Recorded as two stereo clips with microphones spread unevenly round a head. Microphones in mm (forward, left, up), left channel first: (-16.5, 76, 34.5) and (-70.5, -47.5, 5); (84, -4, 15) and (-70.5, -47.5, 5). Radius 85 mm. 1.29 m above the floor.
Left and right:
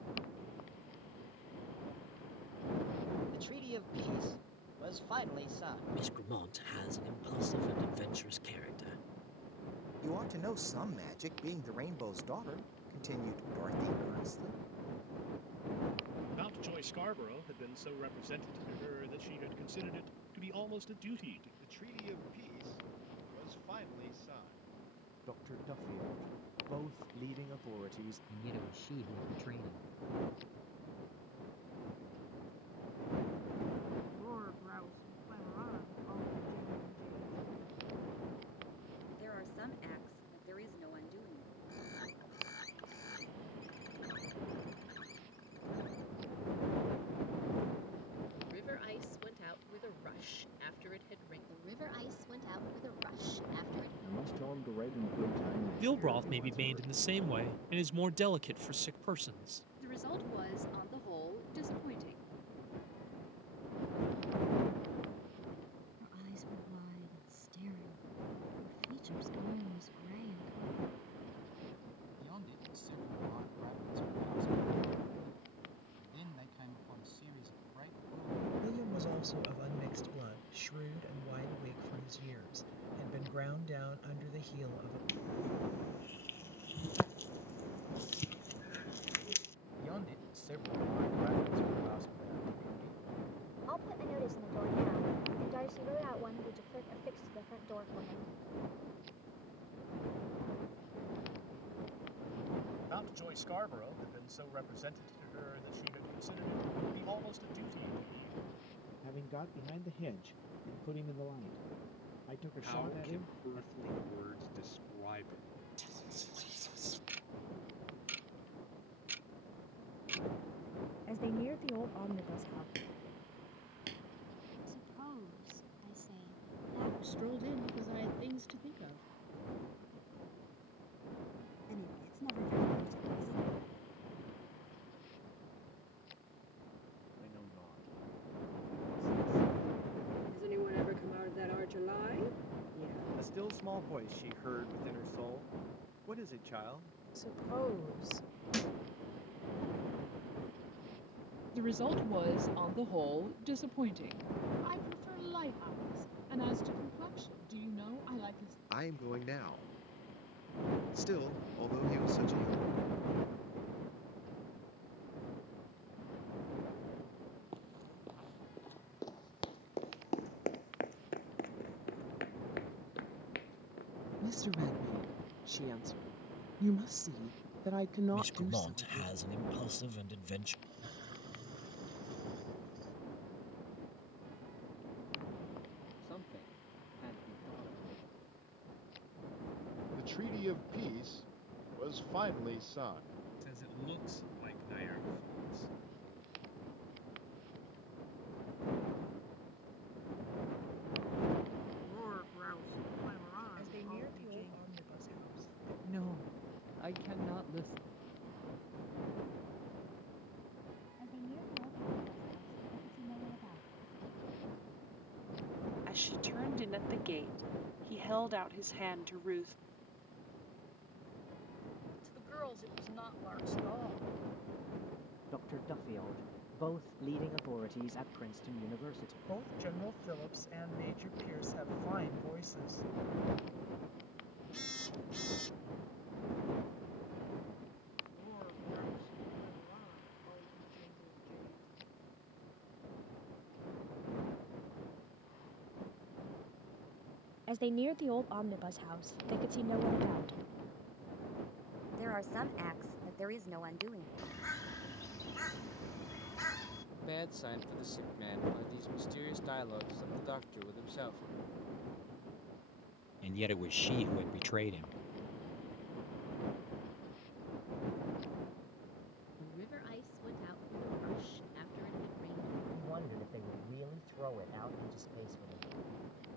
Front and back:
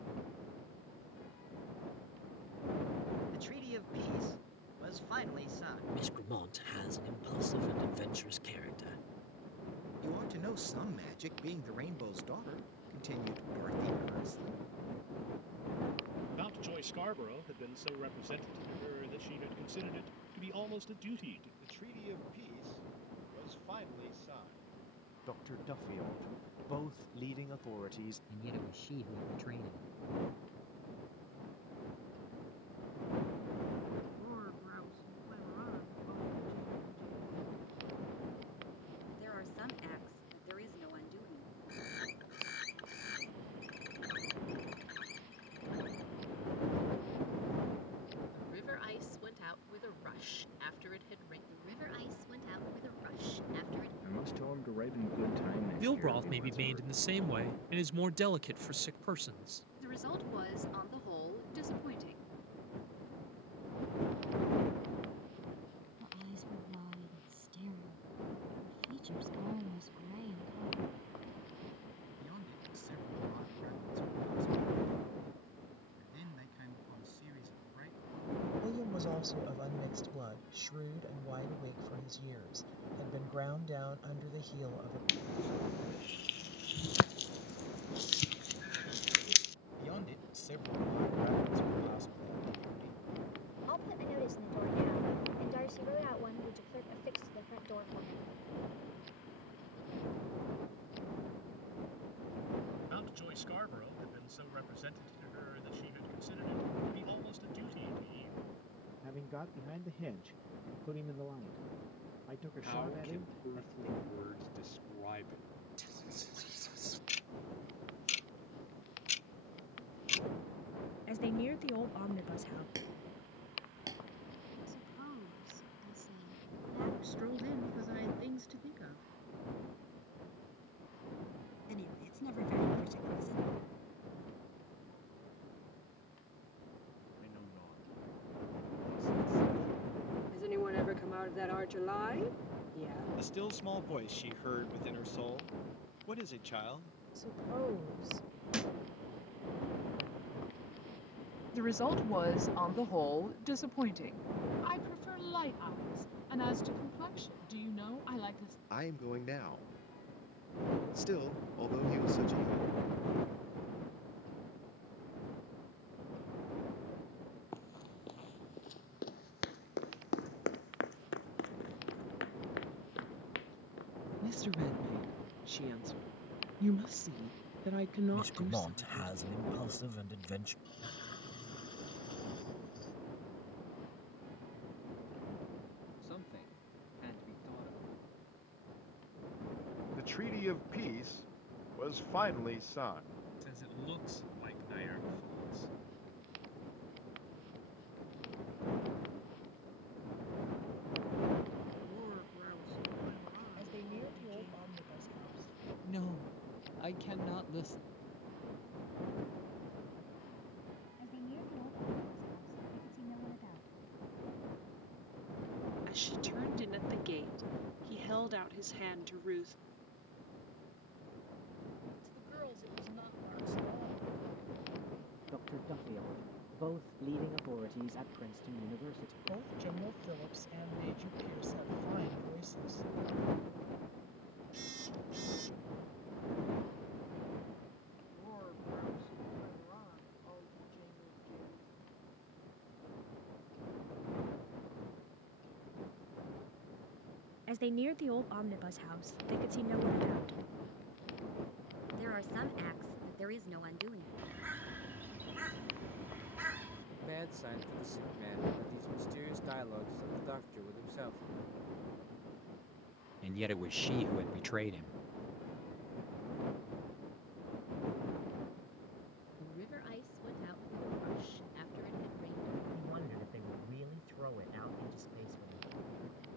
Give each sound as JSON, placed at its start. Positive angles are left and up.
{"t": 3.3, "sound": "a man speaking", "azimuth_deg": -165}
{"t": 5.9, "sound": "a man speaking", "azimuth_deg": 55}
{"t": 10.0, "sound": "a man speaking", "azimuth_deg": -175}
{"t": 16.4, "sound": "a man speaking", "azimuth_deg": -125}
{"t": 21.6, "sound": "a man speaking", "azimuth_deg": -120}
{"t": 25.3, "sound": "a man speaking", "azimuth_deg": -50}
{"t": 28.3, "sound": "a man speaking", "azimuth_deg": 55}
{"t": 34.1, "sound": "a woman speaking", "azimuth_deg": 175}
{"t": 39.1, "sound": "a woman speaking", "azimuth_deg": 35}
{"t": 41.7, "sound": "a bird", "azimuth_deg": -5}
{"t": 48.3, "sound": "a woman speaking", "azimuth_deg": 30}
{"t": 51.5, "sound": "a woman speaking", "azimuth_deg": -175}
{"t": 54.0, "sound": "a man speaking", "azimuth_deg": -5}
{"t": 55.8, "sound": "a man speaking", "azimuth_deg": -140}
{"t": 59.8, "sound": "a woman speaking", "azimuth_deg": 30}
{"t": 66.0, "sound": "a woman speaking", "azimuth_deg": -110}
{"t": 72.2, "sound": "a man speaking", "azimuth_deg": -165}
{"t": 78.6, "sound": "a woman speaking", "azimuth_deg": -100}
{"t": 85.1, "sound": "crushing", "azimuth_deg": -10}
{"t": 89.8, "sound": "a man speaking", "azimuth_deg": -30}
{"t": 93.7, "sound": "a woman speaking", "azimuth_deg": -25}
{"t": 102.9, "sound": "a man speaking", "azimuth_deg": 180}
{"t": 109.0, "sound": "a man speaking", "azimuth_deg": 110}
{"t": 112.6, "sound": "a man speaking", "azimuth_deg": 60}
{"t": 115.8, "sound": "whispering", "azimuth_deg": -140}
{"t": 117.1, "sound": "ticking", "azimuth_deg": -30}
{"t": 121.1, "sound": "a woman speaking", "azimuth_deg": -10}
{"t": 122.8, "sound": "hammering", "azimuth_deg": -95}
{"t": 124.7, "sound": "a woman speaking", "azimuth_deg": -165}
{"t": 127.0, "sound": "a woman speaking", "azimuth_deg": -155}
{"t": 131.7, "sound": "a woman speaking", "azimuth_deg": -10}
{"t": 137.2, "sound": "a man speaking", "azimuth_deg": -10}
{"t": 140.3, "sound": "a woman speaking", "azimuth_deg": -70}
{"t": 143.2, "sound": "a man speaking", "azimuth_deg": -35}
{"t": 147.2, "sound": "a woman speaking", "azimuth_deg": 125}
{"t": 148.5, "sound": "a thud", "azimuth_deg": 110}
{"t": 151.5, "sound": "a woman speaking", "azimuth_deg": -60}
{"t": 154.6, "sound": "a woman speaking", "azimuth_deg": -45}
{"t": 158.7, "sound": "a man speaking", "azimuth_deg": 60}
{"t": 167.5, "sound": "running footsteps", "azimuth_deg": -50}
{"t": 174.2, "sound": "a woman speaking", "azimuth_deg": -175}
{"t": 178.1, "sound": "a man speaking", "azimuth_deg": 90}
{"t": 180.7, "sound": "a toilet flushing", "azimuth_deg": -45}
{"t": 186.0, "sound": "a man speaking", "azimuth_deg": -5}
{"t": 190.0, "sound": "a man speaking", "azimuth_deg": -60}
{"t": 193.4, "sound": "a man speaking", "azimuth_deg": 40}
{"t": 201.8, "sound": "a woman speaking", "azimuth_deg": 140}
{"t": 203.6, "sound": "a woman speaking", "azimuth_deg": -110}
{"t": 205.8, "sound": "a woman speaking", "azimuth_deg": -40}
{"t": 211.0, "sound": "a woman speaking", "azimuth_deg": -25}
{"t": 215.9, "sound": "a woman speaking", "azimuth_deg": 170}
{"t": 221.9, "sound": "a woman speaking", "azimuth_deg": 150}
{"t": 225.3, "sound": "a man speaking", "azimuth_deg": 130}
{"t": 229.3, "sound": "a woman speaking", "azimuth_deg": 140}
{"t": 234.5, "sound": "a phone buzzing", "azimuth_deg": 145}
{"t": 238.1, "sound": "a woman speaking", "azimuth_deg": 80}
{"t": 247.5, "sound": "a woman speaking", "azimuth_deg": -165}
{"t": 251.9, "sound": "a woman speaking", "azimuth_deg": 180}
{"t": 254.2, "sound": "a bird", "azimuth_deg": 115}
{"t": 256.9, "sound": "a man speaking", "azimuth_deg": 120}
{"t": 263.2, "sound": "a man speaking", "azimuth_deg": 105}
{"t": 269.4, "sound": "a woman speaking", "azimuth_deg": 55}
{"t": 272.7, "sound": "a man speaking", "azimuth_deg": -175}